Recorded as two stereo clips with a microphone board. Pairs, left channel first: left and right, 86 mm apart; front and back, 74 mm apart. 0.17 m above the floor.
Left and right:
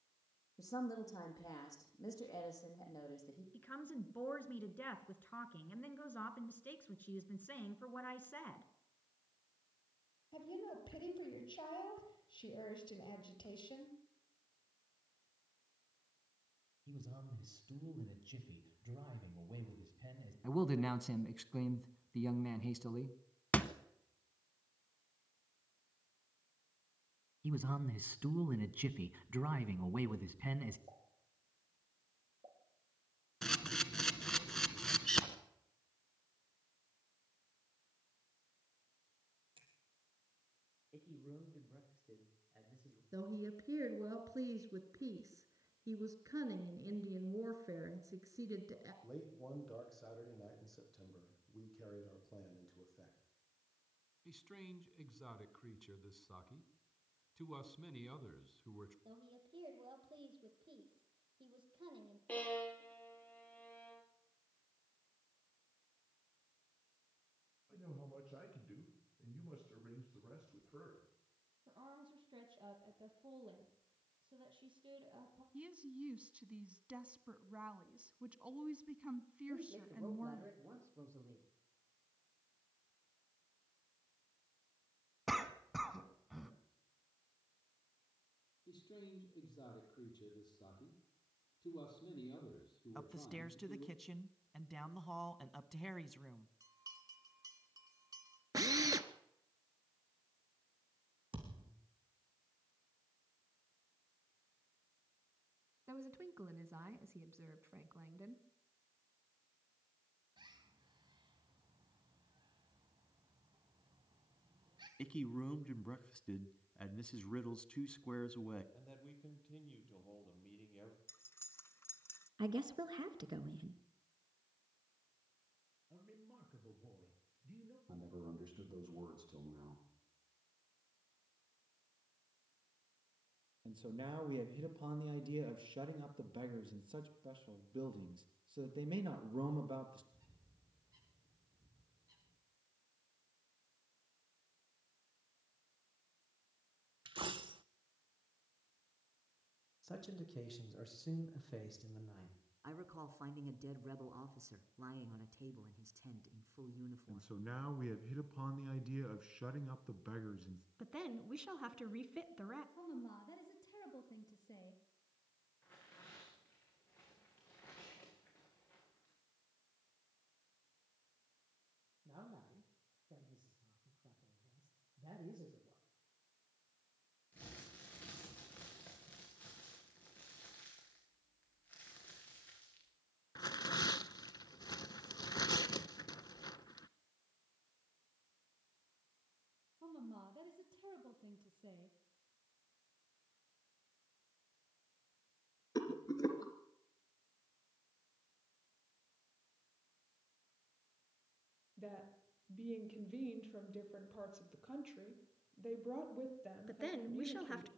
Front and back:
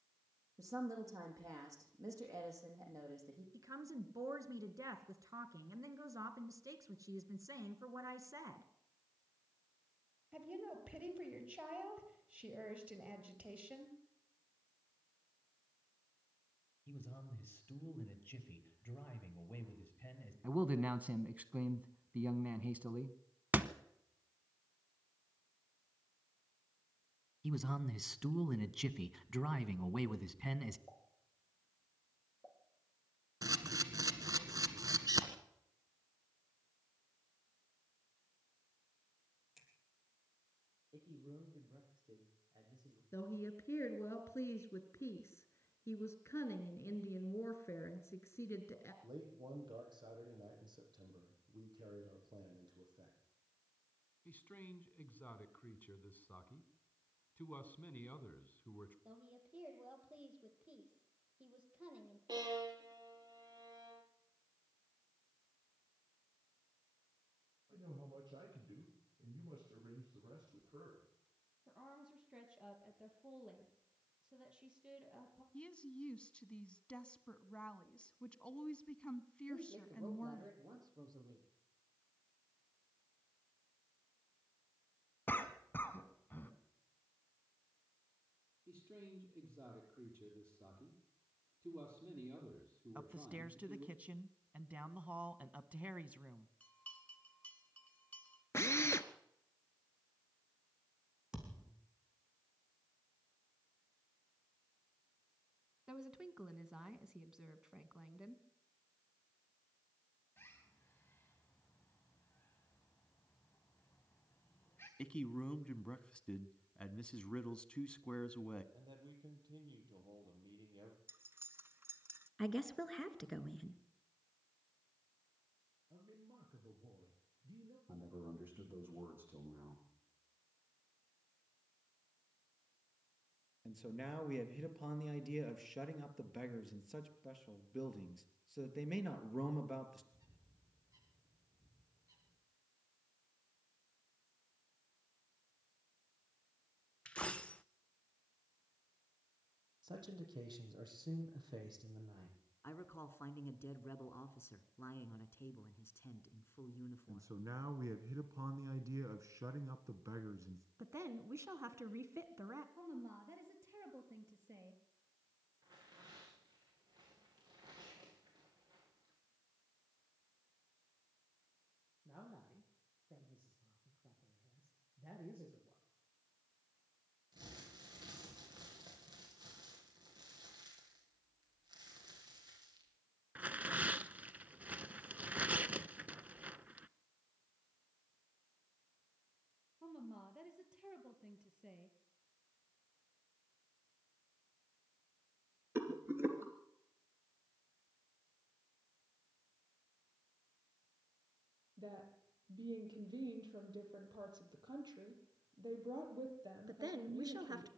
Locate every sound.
0.6 s a woman speaking: 140° left, 7 m
3.5 s a woman speaking: 155° left, 2.5 m
10.3 s a woman speaking: 110° left, 4.5 m
16.9 s a man speaking: 65° right, 4.5 m
20.4 s a man speaking: 175° right, 1.0 m
23.5 s a door slam: 145° left, 1.0 m
27.4 s a man speaking: 100° right, 1.2 m
30.9 s a pop: 95° right, 7 m
33.4 s a camera shutter: 175° left, 1.6 m
39.6 s a finger snap: 95° right, 4.5 m
40.9 s a man speaking: 165° right, 10 m
43.1 s a woman speaking: 50° right, 3 m
49.0 s a man speaking: straight behind, 8 m
54.2 s a man speaking: 5° left, 1.7 m
59.0 s a woman speaking: 105° right, 6 m
62.3 s a violin: 165° left, 3.5 m
67.7 s a man speaking: 175° right, 10 m
71.7 s a woman speaking: 105° right, 4 m
75.5 s a woman speaking: 40° right, 1.2 m
79.5 s a woman speaking: 145° right, 7 m
85.3 s a cough: straight ahead, 1.8 m
88.7 s a man speaking: 125° left, 5 m
93.0 s a man speaking: 175° left, 1.1 m
96.6 s a bell: 60° right, 2.5 m
98.5 s a drill: 50° right, 1.2 m
101.3 s a thud: 95° right, 5 m
105.9 s a woman speaking: 105° right, 1.8 m
110.4 s a bird: 65° right, 5 m
115.0 s a man speaking: 40° left, 1.1 m
118.7 s a man speaking: 175° left, 6 m
121.1 s cutlery clinking: 140° left, 0.8 m
122.4 s a woman speaking: 85° right, 1.9 m
125.9 s a man speaking: 165° right, 4 m
127.9 s a man speaking: 115° right, 8.5 m
133.7 s a man speaking: 90° right, 3 m
140.1 s a bird: 135° right, 8.5 m
147.1 s a dropped coin: 75° right, 0.5 m
149.8 s a man speaking: straight behind, 6 m
152.6 s a man speaking: 45° right, 1.6 m
157.1 s a man speaking: 165° right, 1.5 m
160.8 s a woman speaking: 165° right, 1.5 m
162.8 s a woman speaking: 135° left, 4 m
165.6 s tearing paper: 160° left, 7.5 m
172.1 s a man speaking: 110° right, 4.5 m
177.3 s crumpling: 160° left, 7.5 m
183.3 s tearing paper: 115° left, 0.5 m
189.8 s a woman speaking: 100° right, 3 m
195.8 s a rattle: 130° left, 3 m
201.8 s a woman speaking: 170° right, 5.5 m
206.7 s a woman speaking: straight behind, 2 m